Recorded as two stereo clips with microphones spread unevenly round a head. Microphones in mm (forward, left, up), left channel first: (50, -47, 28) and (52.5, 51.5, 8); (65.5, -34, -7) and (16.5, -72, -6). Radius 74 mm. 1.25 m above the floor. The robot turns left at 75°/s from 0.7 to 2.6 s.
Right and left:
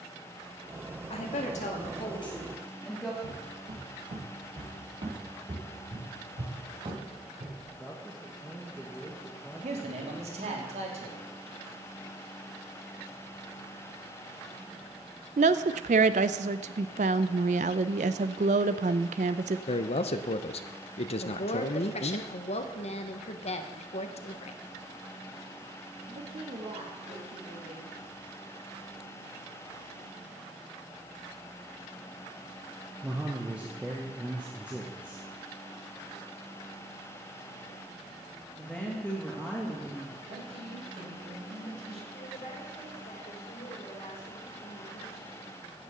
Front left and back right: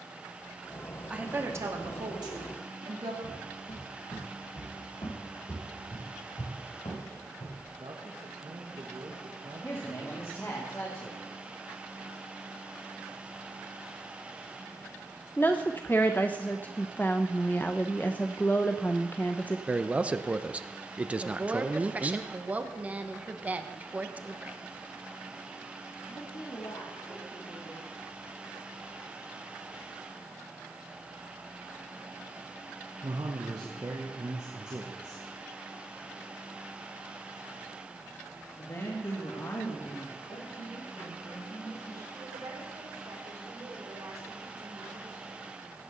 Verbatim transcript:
I had better tell him the whole truth and go. Here's the name on this tag tied to it. No such paradises are to be found in reality as have glowed upon the canvas. Very well said, Porthos. It does not trouble me. The freshen awoke Nan in her bed before daybreak. Muhammad was very earnest in this. Then who I will be.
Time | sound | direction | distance
1.1 | a woman speaking | 65° right | 2.5 m
3.2 | footsteps | 70° left | 6 m
7.8 | a man speaking | 175° right | 1.3 m
9.6 | a man speaking | 110° left | 3 m
15.4 | a woman speaking | 115° left | 0.5 m
19.7 | a man speaking | 70° right | 0.7 m
21.2 | a woman speaking | 75° right | 1.3 m
26.1 | a woman speaking | 65° left | 2 m
33.0 | a man speaking | 170° left | 1.0 m
38.6 | a woman speaking | 5° right | 2.5 m
40.2 | a woman speaking | 70° left | 5.5 m
42.1 | a woman speaking | 110° right | 6.5 m